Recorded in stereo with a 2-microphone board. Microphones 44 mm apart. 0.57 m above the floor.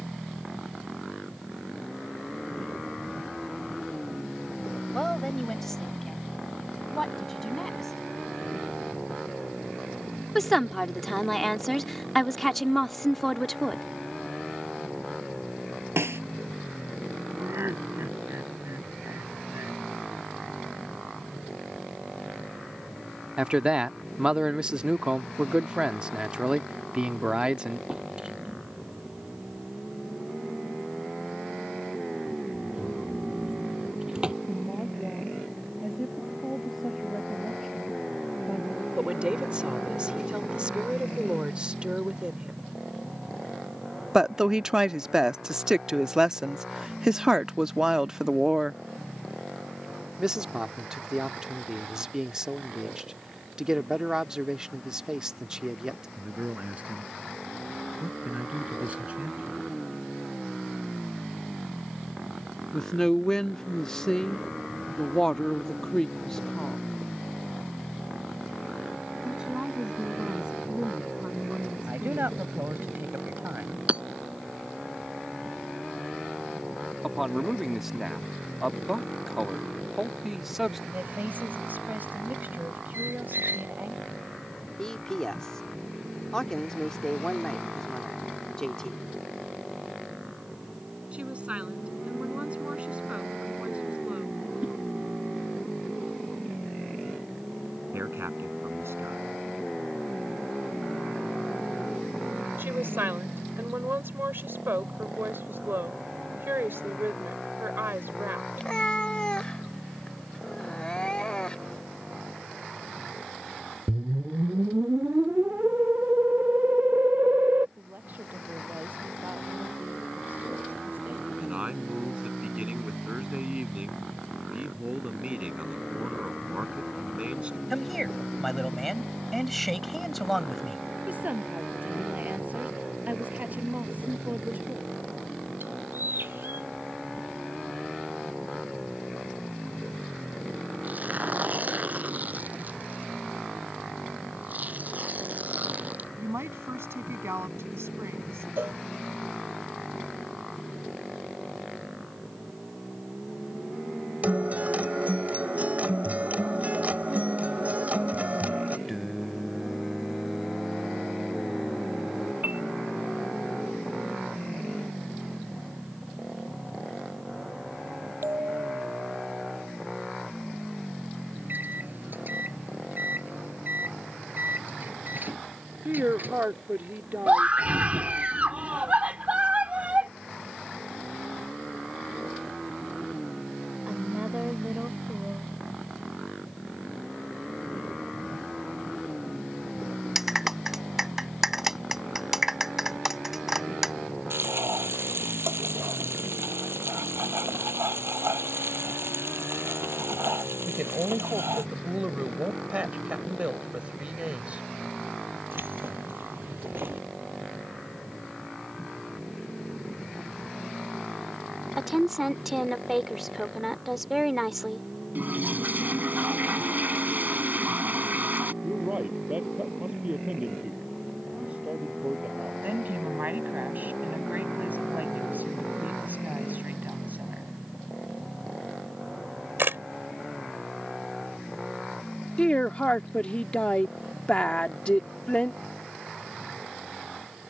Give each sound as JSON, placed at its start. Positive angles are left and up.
{"t": 4.9, "sound": "a woman speaking", "side_deg": 10}
{"t": 10.3, "sound": "a woman speaking", "side_deg": 5}
{"t": 16.0, "sound": "a snare drum", "side_deg": -85}
{"t": 17.3, "sound": "laughter", "side_deg": -80}
{"t": 23.4, "sound": "a man speaking", "side_deg": -25}
{"t": 27.9, "sound": "a drawer", "side_deg": -20}
{"t": 34.4, "sound": "a woman speaking", "side_deg": 0}
{"t": 39.0, "sound": "a woman speaking", "side_deg": -25}
{"t": 44.1, "sound": "a woman speaking", "side_deg": -20}
{"t": 50.2, "sound": "a man speaking", "side_deg": -20}
{"t": 56.2, "sound": "a man speaking", "side_deg": -35}
{"t": 62.7, "sound": "a man speaking", "side_deg": 15}
{"t": 69.2, "sound": "a woman speaking", "side_deg": -20}
{"t": 71.9, "sound": "a man speaking", "side_deg": -60}
{"t": 73.9, "sound": "hammering", "side_deg": -35}
{"t": 77.0, "sound": "a man speaking", "side_deg": -10}
{"t": 80.9, "sound": "a woman speaking", "side_deg": -45}
{"t": 82.9, "sound": "a squeak", "side_deg": -70}
{"t": 84.8, "sound": "a man speaking", "side_deg": 15}
{"t": 91.1, "sound": "a woman speaking", "side_deg": -30}
{"t": 94.6, "sound": "a whoosh", "side_deg": -30}
{"t": 97.9, "sound": "a man speaking", "side_deg": -80}
{"t": 102.6, "sound": "a woman speaking", "side_deg": -65}
{"t": 108.6, "sound": "a cat meowing", "side_deg": 20}
{"t": 113.9, "sound": "a whoosh", "side_deg": -45}
{"t": 117.8, "sound": "a woman speaking", "side_deg": -45}
{"t": 121.4, "sound": "a man speaking", "side_deg": -30}
{"t": 127.7, "sound": "a man speaking", "side_deg": 5}
{"t": 131.1, "sound": "a woman speaking", "side_deg": -45}
{"t": 135.6, "sound": "a bird", "side_deg": -60}
{"t": 140.8, "sound": "tearing paper", "side_deg": -40}
{"t": 146.2, "sound": "a woman speaking", "side_deg": -80}
{"t": 148.6, "sound": "a cowbell", "side_deg": -60}
{"t": 154.2, "sound": "a guitar", "side_deg": -40}
{"t": 158.9, "sound": "singing", "side_deg": -5}
{"t": 162.4, "sound": "a piano", "side_deg": -45}
{"t": 168.2, "sound": "a bell", "side_deg": -65}
{"t": 171.3, "sound": "a microwave", "side_deg": -45}
{"t": 175.8, "sound": "a woman speaking", "side_deg": -50}
{"t": 177.3, "sound": "a scream", "side_deg": -35}
{"t": 183.9, "sound": "a woman speaking", "side_deg": -30}
{"t": 190.2, "sound": "a clap", "side_deg": -10}
{"t": 194.3, "sound": "frying", "side_deg": -70}
{"t": 200.7, "sound": "a woman speaking", "side_deg": -30}
{"t": 205.5, "sound": "keys jangling", "side_deg": -60}
{"t": 211.8, "sound": "a woman speaking", "side_deg": -5}
{"t": 215.2, "sound": "a toilet flushing", "side_deg": -45}
{"t": 218.6, "sound": "a man speaking", "side_deg": -30}
{"t": 222.6, "sound": "a woman speaking", "side_deg": -45}
{"t": 229.6, "sound": "a camera shutter", "side_deg": -65}
{"t": 232.4, "sound": "a woman speaking", "side_deg": 30}